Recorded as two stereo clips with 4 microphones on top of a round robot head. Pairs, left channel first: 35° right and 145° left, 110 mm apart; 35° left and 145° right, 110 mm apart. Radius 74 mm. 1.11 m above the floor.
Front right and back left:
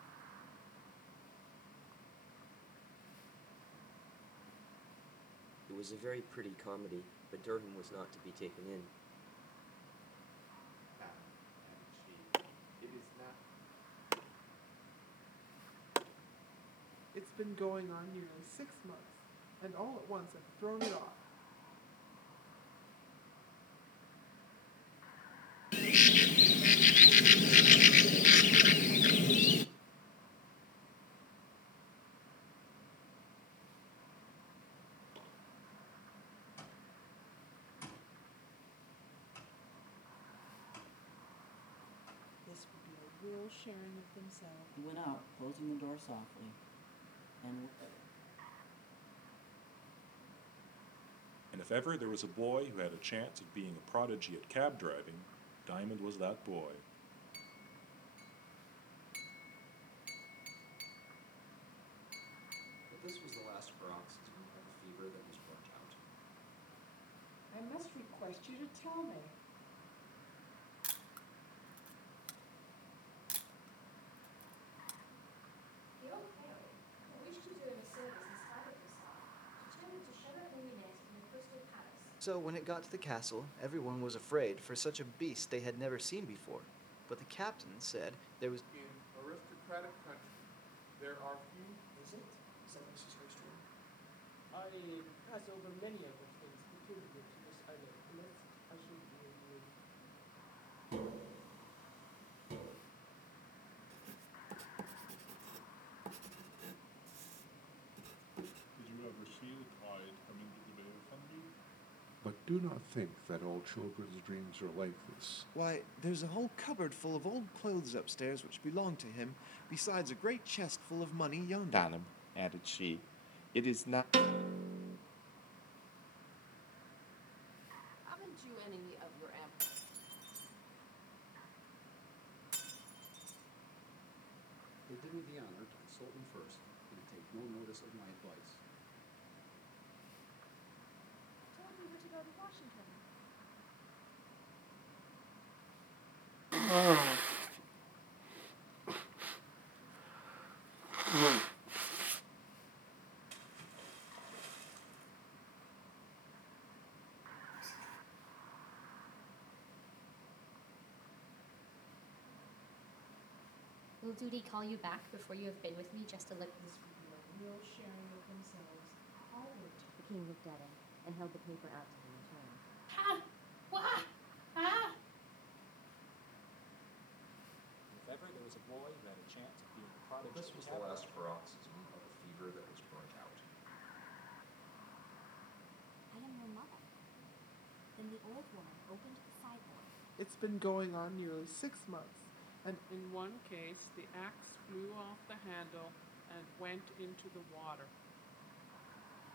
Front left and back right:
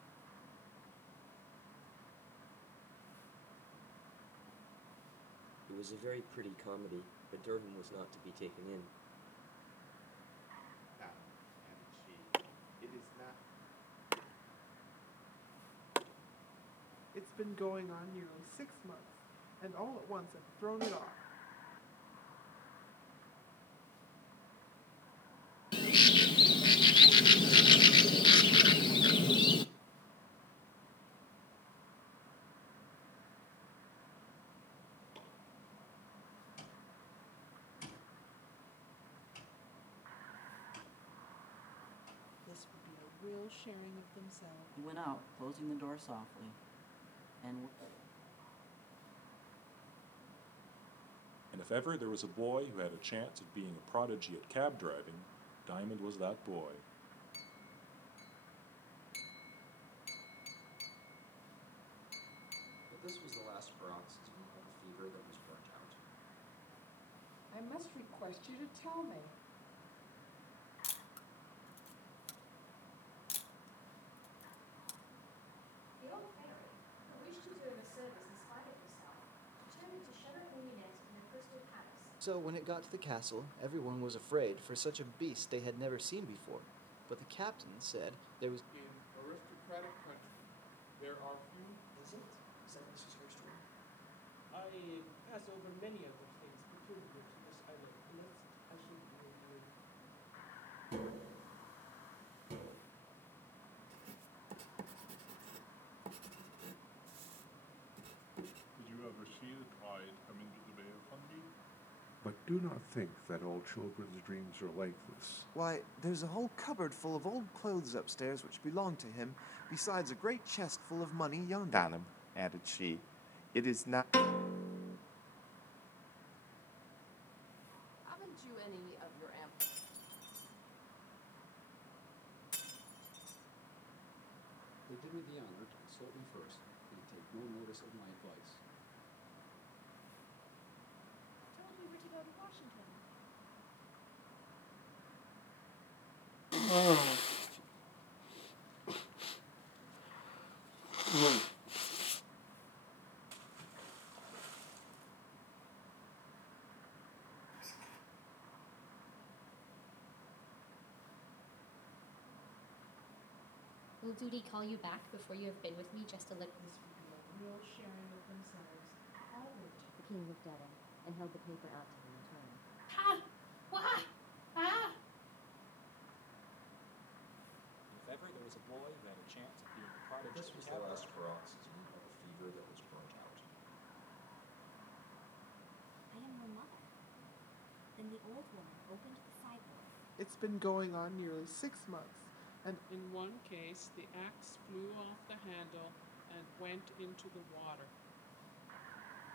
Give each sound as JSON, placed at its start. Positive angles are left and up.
{"t": 5.7, "sound": "a man speaking", "azimuth_deg": -130, "distance_m": 0.7}
{"t": 11.0, "sound": "a man speaking", "azimuth_deg": 120, "distance_m": 3.0}
{"t": 12.3, "sound": "chopping", "azimuth_deg": 165, "distance_m": 0.6}
{"t": 17.1, "sound": "a woman speaking", "azimuth_deg": 110, "distance_m": 1.4}
{"t": 20.8, "sound": "a snare drum", "azimuth_deg": 145, "distance_m": 2.5}
{"t": 25.7, "sound": "a bird", "azimuth_deg": -20, "distance_m": 0.5}
{"t": 35.1, "sound": "chopping", "azimuth_deg": 130, "distance_m": 8.5}
{"t": 36.6, "sound": "an alarm clock", "azimuth_deg": 40, "distance_m": 5.0}
{"t": 42.5, "sound": "a woman speaking", "azimuth_deg": 0, "distance_m": 1.4}
{"t": 44.8, "sound": "a man speaking", "azimuth_deg": -60, "distance_m": 1.3}
{"t": 47.8, "sound": "a whoosh", "azimuth_deg": 145, "distance_m": 8.5}
{"t": 51.5, "sound": "a man speaking", "azimuth_deg": 165, "distance_m": 0.7}
{"t": 57.3, "sound": "a clink", "azimuth_deg": 70, "distance_m": 2.5}
{"t": 62.9, "sound": "a man speaking", "azimuth_deg": 160, "distance_m": 4.0}
{"t": 67.5, "sound": "a woman speaking", "azimuth_deg": -15, "distance_m": 2.5}
{"t": 70.8, "sound": "a camera shutter", "azimuth_deg": 70, "distance_m": 1.2}
{"t": 76.0, "sound": "a man speaking", "azimuth_deg": 120, "distance_m": 8.5}
{"t": 82.2, "sound": "a man speaking", "azimuth_deg": -120, "distance_m": 0.8}
{"t": 88.7, "sound": "a man speaking", "azimuth_deg": 80, "distance_m": 4.0}
{"t": 92.0, "sound": "a man speaking", "azimuth_deg": 95, "distance_m": 5.5}
{"t": 94.5, "sound": "a woman speaking", "azimuth_deg": 25, "distance_m": 3.5}
{"t": 100.9, "sound": "tapping", "azimuth_deg": 170, "distance_m": 2.0}
{"t": 103.9, "sound": "writing", "azimuth_deg": 175, "distance_m": 1.2}
{"t": 108.8, "sound": "a man speaking", "azimuth_deg": -45, "distance_m": 1.8}
{"t": 112.2, "sound": "a man speaking", "azimuth_deg": 105, "distance_m": 1.0}
{"t": 115.5, "sound": "a man speaking", "azimuth_deg": -35, "distance_m": 0.5}
{"t": 121.7, "sound": "a man speaking", "azimuth_deg": -30, "distance_m": 0.6}
{"t": 124.1, "sound": "a piano", "azimuth_deg": 105, "distance_m": 0.9}
{"t": 128.1, "sound": "a woman speaking", "azimuth_deg": 90, "distance_m": 1.5}
{"t": 129.6, "sound": "breaking glass", "azimuth_deg": 90, "distance_m": 6.5}
{"t": 134.9, "sound": "a man speaking", "azimuth_deg": 85, "distance_m": 2.0}
{"t": 141.5, "sound": "a woman speaking", "azimuth_deg": 20, "distance_m": 2.0}
{"t": 146.5, "sound": "a cough", "azimuth_deg": 70, "distance_m": 0.5}
{"t": 153.3, "sound": "a splash", "azimuth_deg": 150, "distance_m": 5.0}
{"t": 157.5, "sound": "whispering", "azimuth_deg": 110, "distance_m": 8.5}
{"t": 164.0, "sound": "a woman speaking", "azimuth_deg": 85, "distance_m": 1.8}
{"t": 166.6, "sound": "a woman speaking", "azimuth_deg": 110, "distance_m": 10.0}
{"t": 170.0, "sound": "a woman speaking", "azimuth_deg": 85, "distance_m": 0.8}
{"t": 172.9, "sound": "a scream", "azimuth_deg": 90, "distance_m": 2.0}
{"t": 177.9, "sound": "a man speaking", "azimuth_deg": 5, "distance_m": 1.7}
{"t": 180.2, "sound": "a man speaking", "azimuth_deg": 65, "distance_m": 6.5}
{"t": 186.1, "sound": "a woman speaking", "azimuth_deg": -170, "distance_m": 1.4}
{"t": 190.2, "sound": "a woman speaking", "azimuth_deg": -5, "distance_m": 0.8}
{"t": 192.9, "sound": "a woman speaking", "azimuth_deg": 40, "distance_m": 1.1}